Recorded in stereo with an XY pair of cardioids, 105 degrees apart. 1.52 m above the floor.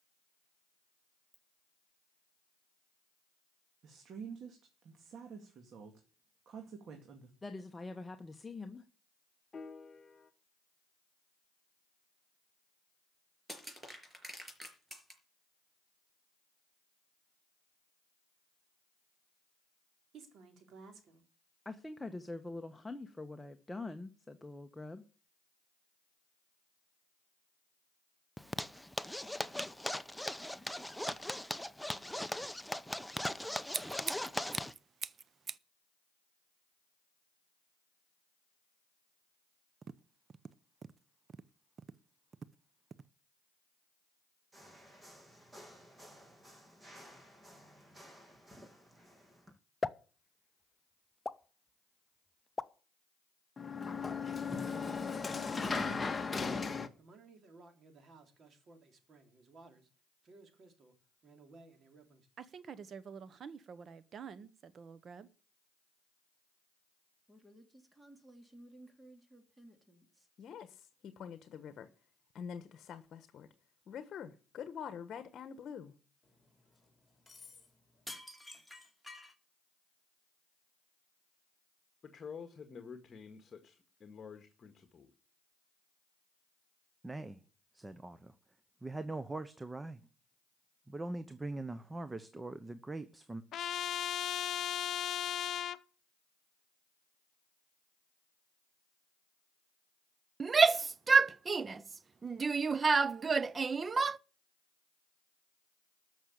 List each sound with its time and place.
1.3 s a ringtone: 15° left, 4.5 m
3.8 s a woman speaking: 60° right, 2 m
7.4 s a woman speaking: 15° left, 1.0 m
9.5 s a piano: 20° left, 1.4 m
13.5 s crushing: 15° right, 4.5 m
20.1 s a woman speaking: 65° right, 4 m
21.6 s a woman speaking: 5° left, 1.0 m
28.4 s a zipper: straight ahead, 0.7 m
33.7 s scissors: 45° right, 0.5 m
39.8 s tapping: 45° right, 0.7 m
44.5 s footsteps: 25° right, 5.5 m
49.8 s a pop: 15° left, 0.7 m
53.6 s a sliding door: 20° left, 1.3 m
57.0 s a man speaking: 50° right, 3.5 m
62.4 s a woman speaking: 55° right, 1.0 m
67.3 s a woman speaking: 20° right, 3 m
70.4 s a woman speaking: 50° left, 1.2 m
76.2 s cutlery clinking: 10° left, 4 m
78.1 s dishes clattering: 5° right, 2.5 m
82.0 s a man speaking: 35° left, 1.7 m
87.0 s a man speaking: 20° right, 0.8 m
93.5 s a trumpet: 60° left, 0.7 m
100.4 s a shout: 35° right, 0.6 m